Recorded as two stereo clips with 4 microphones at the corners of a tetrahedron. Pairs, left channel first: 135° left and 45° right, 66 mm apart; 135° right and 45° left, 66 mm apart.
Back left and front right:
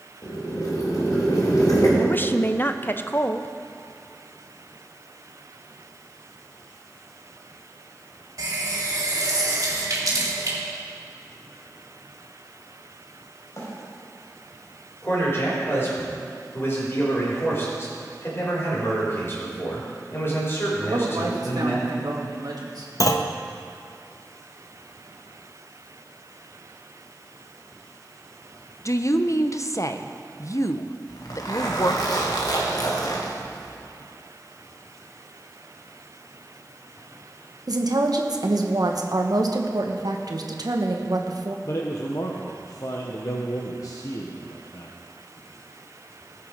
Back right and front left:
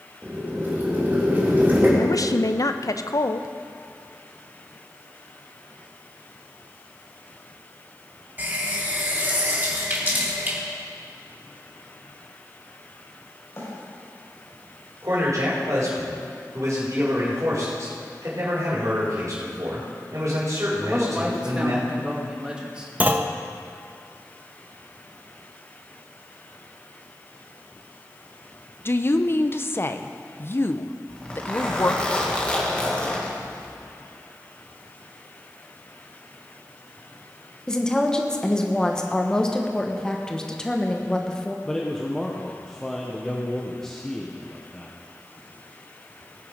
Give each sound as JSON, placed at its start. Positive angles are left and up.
{"t": 0.2, "sound": "boiling", "azimuth_deg": 105, "distance_m": 3.5}
{"t": 2.0, "sound": "a woman speaking", "azimuth_deg": -165, "distance_m": 0.6}
{"t": 8.4, "sound": "a running tap", "azimuth_deg": -15, "distance_m": 3.0}
{"t": 13.6, "sound": "a bird", "azimuth_deg": 180, "distance_m": 5.0}
{"t": 15.0, "sound": "a man speaking", "azimuth_deg": 85, "distance_m": 4.5}
{"t": 20.8, "sound": "a man speaking", "azimuth_deg": -30, "distance_m": 2.0}
{"t": 23.0, "sound": "a clunk", "azimuth_deg": 110, "distance_m": 0.8}
{"t": 28.9, "sound": "a woman speaking", "azimuth_deg": 175, "distance_m": 0.6}
{"t": 31.1, "sound": "a zipper", "azimuth_deg": 155, "distance_m": 1.7}
{"t": 37.7, "sound": "a woman speaking", "azimuth_deg": -55, "distance_m": 1.2}
{"t": 41.6, "sound": "a man speaking", "azimuth_deg": 145, "distance_m": 1.0}